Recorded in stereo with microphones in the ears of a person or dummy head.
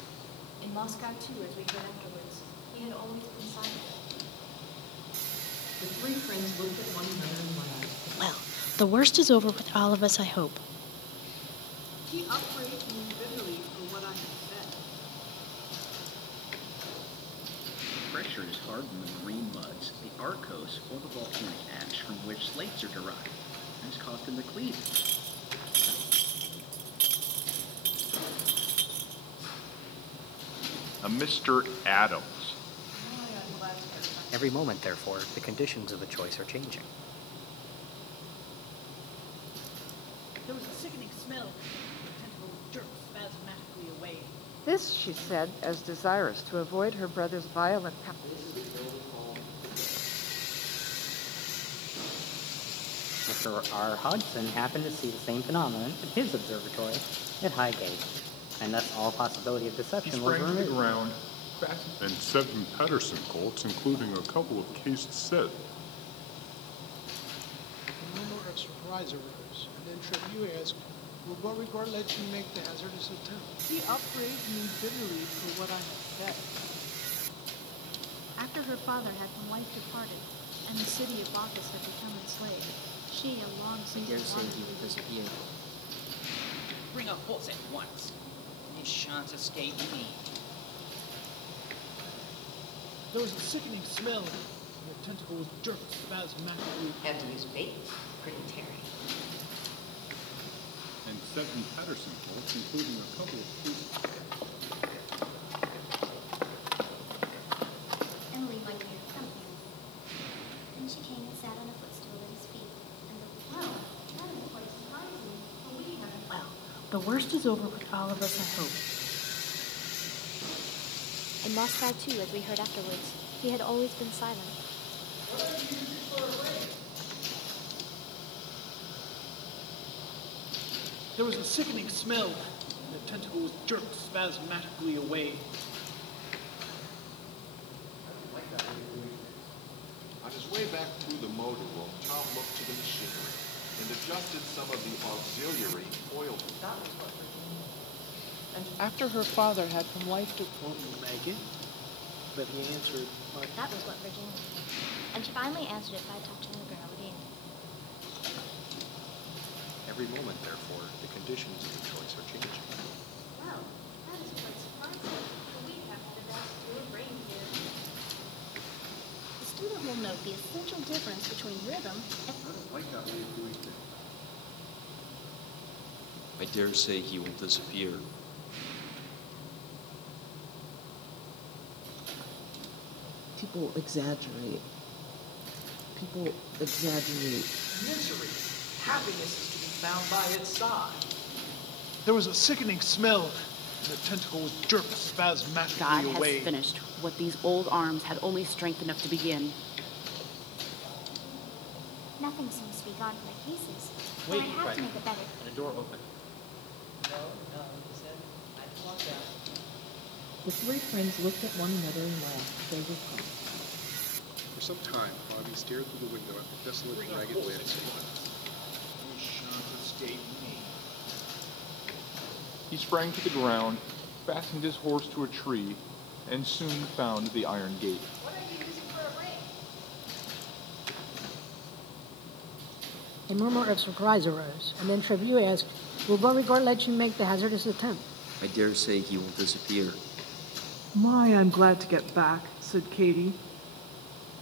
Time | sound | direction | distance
0.6 | a woman speaking | 65° left (ahead or behind) | 3.5 m
5.8 | a woman speaking | 25° left (ahead or behind) | 6.5 m
8.2 | a woman speaking | 60° left (ahead or behind) | 0.6 m
12.1 | a woman speaking | 20° left (ahead or behind) | 4 m
18.1 | a man speaking | 5° left (ahead or behind) | 2.5 m
24.9 | a clink | 40° right (ahead or behind) | 1.1 m
31.0 | a man speaking | 5° left (ahead or behind) | 1.2 m
32.9 | a woman speaking | 75° left (ahead or behind) | 7.5 m
34.3 | a man speaking | 50° left (ahead or behind) | 0.7 m
40.5 | a man speaking | 10° left (ahead or behind) | 2.5 m
44.7 | a woman speaking | 15° left (ahead or behind) | 0.7 m
48.2 | a man speaking | 65° left (ahead or behind) | 6 m
53.3 | a man speaking | 15° left (ahead or behind) | 1.1 m
60.0 | a man speaking | 45° left (ahead or behind) | 1.8 m
62.0 | a man speaking | 65° left (ahead or behind) | 1.5 m
68.0 | a man speaking | 35° left (ahead or behind) | 2 m
73.7 | a woman speaking | 35° left (ahead or behind) | 1.6 m
78.4 | a woman speaking | 70° right (ahead or behind) | 1.1 m
83.9 | a man speaking | 65° right (ahead or behind) | 1.0 m
86.9 | a man speaking | 60° left (ahead or behind) | 2.5 m
93.1 | a man speaking | 25° right (ahead or behind) | 1.1 m
97.0 | a woman speaking | 50° left (ahead or behind) | 5 m
101.0 | a man speaking | 60° right (ahead or behind) | 1.3 m
103.9 | running footsteps | 25° left (ahead or behind) | 6 m
108.3 | a woman speaking | 55° left (ahead or behind) | 8 m
113.5 | a woman speaking | 30° left (ahead or behind) | 8.5 m
116.3 | a woman speaking | 20° left (ahead or behind) | 1.8 m
121.4 | a woman speaking | 40° left (ahead or behind) | 0.6 m
125.3 | a woman speaking | 90° left | 8.5 m
131.2 | a man speaking | 30° right (ahead or behind) | 3 m
138.1 | a man speaking | 80° left | 6 m
140.2 | a man speaking | 40° left (ahead or behind) | 3.5 m
146.6 | a woman speaking | 60° left (ahead or behind) | 6 m
148.8 | a woman speaking | 40° left (ahead or behind) | 0.9 m
150.6 | a man speaking | 15° right (ahead or behind) | 2.5 m
153.6 | a woman speaking | 5° left (ahead or behind) | 2.5 m
159.9 | a man speaking | 90° left | 1.8 m
163.4 | a woman speaking | 75° left (ahead or behind) | 7 m
169.4 | a woman speaking | 10° left (ahead or behind) | 3 m
172.4 | a man speaking | 40° left (ahead or behind) | 3.5 m
176.4 | a man speaking | 65° left (ahead or behind) | 2 m
183.4 | a woman speaking | 15° right (ahead or behind) | 1.1 m
187.7 | a man speaking | 50° left (ahead or behind) | 4.5 m
192.1 | a man speaking | 25° left (ahead or behind) | 1.6 m
195.8 | a woman speaking | 5° right (ahead or behind) | 0.9 m
202.2 | a woman speaking | 40° left (ahead or behind) | 2.5 m
204.3 | a man speaking | 15° left (ahead or behind) | 2.5 m
207.1 | a man speaking | 55° left (ahead or behind) | 9 m
210.4 | a woman speaking | 35° right (ahead or behind) | 1.2 m
214.6 | a man speaking | 60° right (ahead or behind) | 1.6 m
216.9 | a man speaking | 45° right (ahead or behind) | 2.5 m
222.7 | a man speaking | 15° left (ahead or behind) | 0.8 m
228.2 | a woman speaking | 80° left | 7 m
233.3 | a man speaking | 25° right (ahead or behind) | 0.6 m
238.4 | a man speaking | 55° right (ahead or behind) | 0.8 m
240.9 | a woman speaking | 65° right (ahead or behind) | 0.5 m